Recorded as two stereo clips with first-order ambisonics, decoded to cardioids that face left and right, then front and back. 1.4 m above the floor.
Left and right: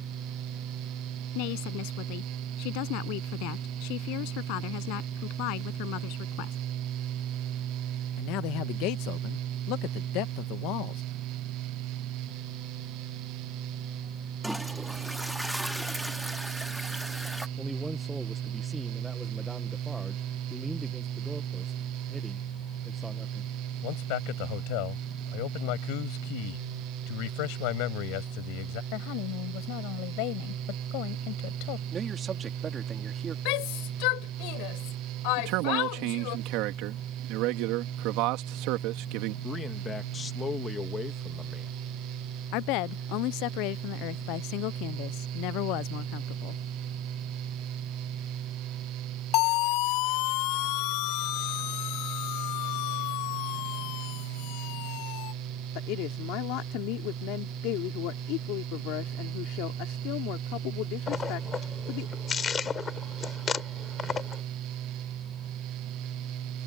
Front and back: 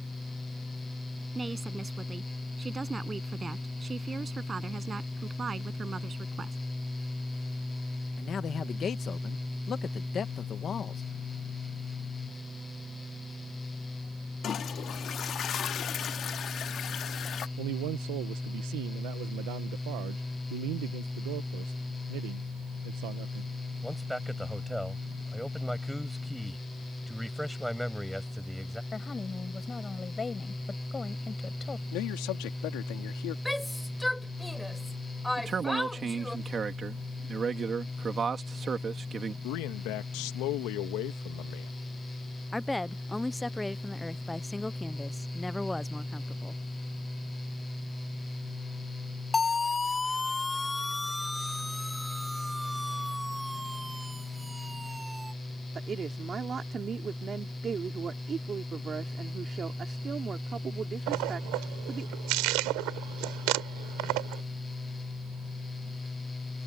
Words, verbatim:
Nay, said Miss Woodley, she does not weep for that. She fears her father has not complied with her mother's request. And now they have the gates open. Look at the depth of the walls. Only one soul was to be seen, and that was Madame Defarge, who leaned against the doorpost, knitting, and saw nothing. Once back at the hotel, I opened my Coups key to refresh my memory as to the exact... Their honeymoon was not only waning, but going into a total... Know your subject better than you're here. Mister Penis! I the turmoil changed in character. Irregular, crevassed surface giving... Rian backed slowly away from the man. Our bed, only separated from the earth by a single canvas, never was more comfortable. But it is my lot to meet with men daily who are equally perverse and who show a still more culpable disrespect for the...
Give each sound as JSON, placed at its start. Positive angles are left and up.
{"t": 1.4, "sound": "a woman speaking", "azimuth_deg": 100}
{"t": 8.2, "sound": "a man speaking", "azimuth_deg": 65}
{"t": 14.4, "sound": "a toilet flushing", "azimuth_deg": 0}
{"t": 17.6, "sound": "a man speaking", "azimuth_deg": -175}
{"t": 23.8, "sound": "a man speaking", "azimuth_deg": 90}
{"t": 28.9, "sound": "a woman speaking", "azimuth_deg": 75}
{"t": 31.9, "sound": "a man speaking", "azimuth_deg": -25}
{"t": 33.5, "sound": "a shout", "azimuth_deg": 85}
{"t": 35.4, "sound": "a man speaking", "azimuth_deg": -110}
{"t": 39.4, "sound": "a man speaking", "azimuth_deg": 20}
{"t": 42.5, "sound": "a woman speaking", "azimuth_deg": 85}
{"t": 49.3, "sound": "a siren", "azimuth_deg": 70}
{"t": 55.8, "sound": "a woman speaking", "azimuth_deg": 110}
{"t": 61.1, "sound": "a splash", "azimuth_deg": 155}